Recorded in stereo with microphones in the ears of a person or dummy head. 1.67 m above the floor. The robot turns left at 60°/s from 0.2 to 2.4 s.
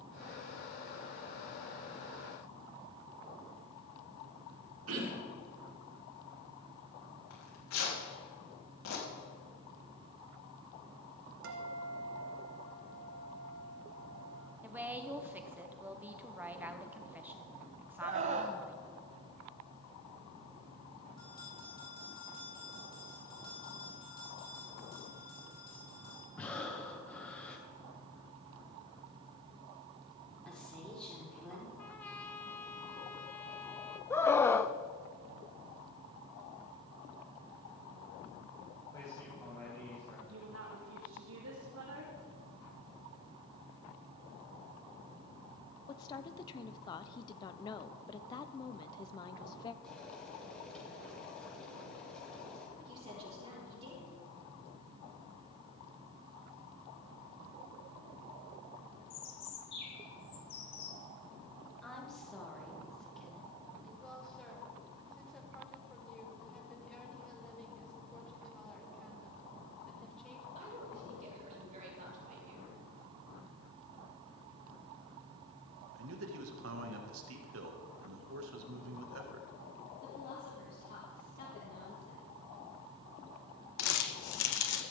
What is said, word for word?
The way you'll fix it will be to write out a confession, exonerating Lloyd. A sage and villain? Placing on my knees. You will not refuse to do this, mother? What started the train of thought he did not know, but at that moment his mind was very... You said just now he did. I'm sorry, Mister Kenneth. Well, sir, since I parted from you, I have been earning a living as a fortune teller in Canada, and have changed... I don't think you get hurting very much, my dear. I knew that he was plowing up the steep hill, and the horse was moving with effort. The philosophers talk stuff and nonsense.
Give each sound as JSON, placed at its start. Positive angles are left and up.
{"t": 4.9, "sound": "throat clearing", "side_deg": -80, "distance_m": 4.0}
{"t": 7.3, "sound": "tearing paper", "side_deg": 80, "distance_m": 3.5}
{"t": 11.4, "sound": "a guitar", "side_deg": -70, "distance_m": 1.6}
{"t": 14.6, "sound": "a woman speaking", "side_deg": -10, "distance_m": 0.8}
{"t": 18.0, "sound": "a scream", "side_deg": -35, "distance_m": 0.8}
{"t": 21.2, "sound": "a bell", "side_deg": 30, "distance_m": 5.0}
{"t": 26.4, "sound": "breathing", "side_deg": 10, "distance_m": 1.8}
{"t": 30.4, "sound": "a woman speaking", "side_deg": 5, "distance_m": 6.0}
{"t": 31.8, "sound": "a trumpet", "side_deg": 10, "distance_m": 0.9}
{"t": 34.1, "sound": "a scream", "side_deg": 15, "distance_m": 0.6}
{"t": 38.9, "sound": "a man speaking", "side_deg": 20, "distance_m": 3.0}
{"t": 40.3, "sound": "a woman speaking", "side_deg": -80, "distance_m": 2.5}
{"t": 45.9, "sound": "a woman speaking", "side_deg": 20, "distance_m": 0.6}
{"t": 49.8, "sound": "boiling", "side_deg": 5, "distance_m": 6.0}
{"t": 52.8, "sound": "a woman speaking", "side_deg": -30, "distance_m": 4.5}
{"t": 59.1, "sound": "a bird", "side_deg": 65, "distance_m": 3.5}
{"t": 61.8, "sound": "a woman speaking", "side_deg": 5, "distance_m": 2.5}
{"t": 64.0, "sound": "a woman speaking", "side_deg": 5, "distance_m": 3.0}
{"t": 70.5, "sound": "a woman speaking", "side_deg": -40, "distance_m": 4.0}
{"t": 75.9, "sound": "a man speaking", "side_deg": -80, "distance_m": 1.7}
{"t": 80.0, "sound": "a woman speaking", "side_deg": 50, "distance_m": 2.5}
{"t": 83.8, "sound": "crumpling", "side_deg": 70, "distance_m": 1.5}